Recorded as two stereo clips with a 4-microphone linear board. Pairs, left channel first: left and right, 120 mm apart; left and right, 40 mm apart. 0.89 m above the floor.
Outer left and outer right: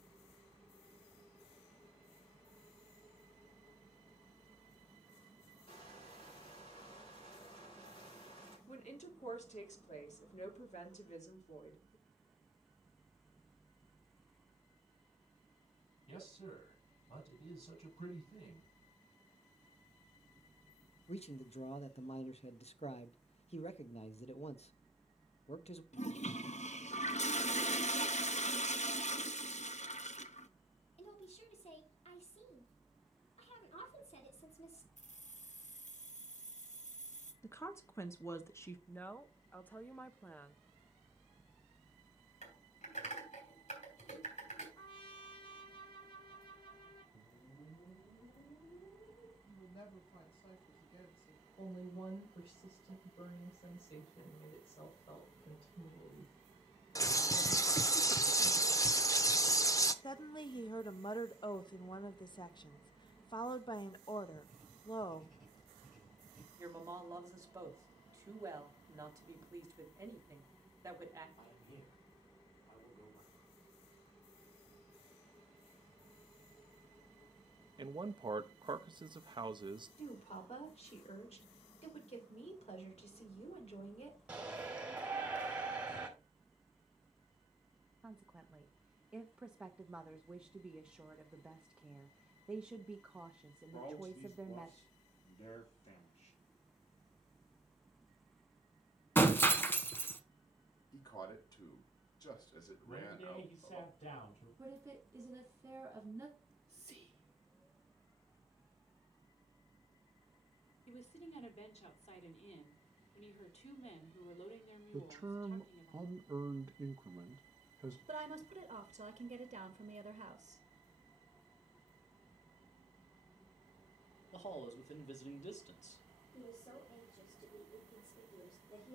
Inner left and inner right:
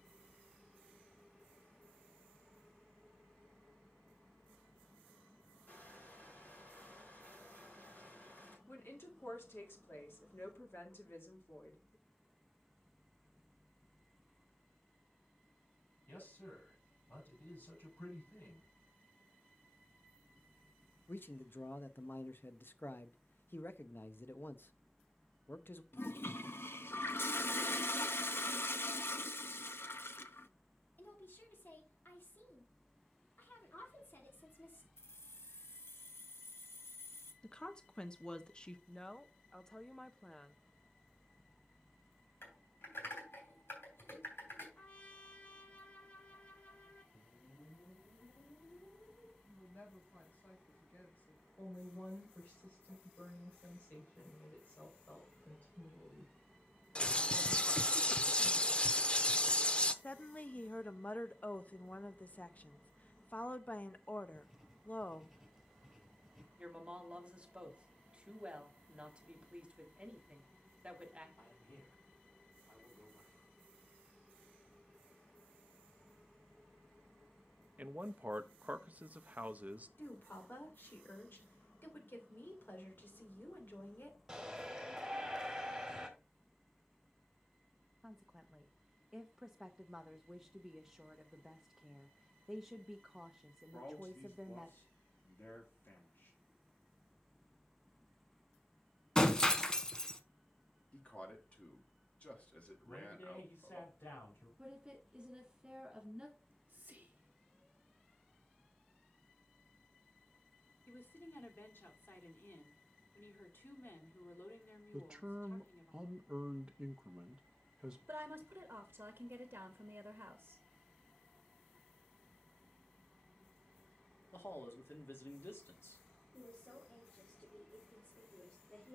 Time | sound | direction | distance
5.7 | crushing | 45° left (ahead or behind) | 5.5 m
8.7 | a woman speaking | 70° left (ahead or behind) | 2 m
16.1 | a man speaking | 60° left (ahead or behind) | 6 m
21.1 | a man speaking | 60° left (ahead or behind) | 0.6 m
25.9 | a toilet flushing | 70° left (ahead or behind) | 0.6 m
31.0 | a woman speaking | 60° left (ahead or behind) | 2.5 m
35.0 | keys jangling | 80° left | 0.8 m
37.4 | a woman speaking | 20° left (ahead or behind) | 0.6 m
38.9 | a woman speaking | 15° left (ahead or behind) | 0.5 m
42.4 | typing on a keyboard | 80° left | 3.5 m
44.8 | a trumpet | 40° left (ahead or behind) | 1.2 m
47.1 | a whoosh | 70° left (ahead or behind) | 3 m
49.5 | a woman speaking | 50° left (ahead or behind) | 5.5 m
51.6 | a woman speaking | 50° left (ahead or behind) | 3 m
57.0 | a bird | 30° left (ahead or behind) | 0.6 m
60.0 | a woman speaking | 40° left (ahead or behind) | 0.6 m
64.3 | writing | centre (ahead or behind) | 4.5 m
66.6 | a woman speaking | 25° right (ahead or behind) | 1.9 m
71.4 | a man speaking | 55° left (ahead or behind) | 6 m
77.8 | a man speaking | 40° right (ahead or behind) | 0.6 m
80.0 | a woman speaking | 60° left (ahead or behind) | 2.5 m
84.3 | a shout | 10° right (ahead or behind) | 3 m
88.0 | a woman speaking | 10° right (ahead or behind) | 0.6 m
93.7 | a man speaking | 55° left (ahead or behind) | 1.9 m
99.2 | breaking glass | 20° left (ahead or behind) | 0.8 m
100.9 | a man speaking | 35° left (ahead or behind) | 2 m
102.8 | a man speaking | 80° left | 3.5 m
104.6 | a woman speaking | 20° right (ahead or behind) | 2.5 m
106.4 | whispering | 35° right (ahead or behind) | 1.2 m
110.9 | a woman speaking | 60° left (ahead or behind) | 1.9 m
114.9 | a man speaking | 25° right (ahead or behind) | 0.7 m
118.1 | a woman speaking | 70° right (ahead or behind) | 1.0 m
124.3 | a man speaking | 75° left (ahead or behind) | 1.6 m
126.3 | a woman speaking | 35° left (ahead or behind) | 2.5 m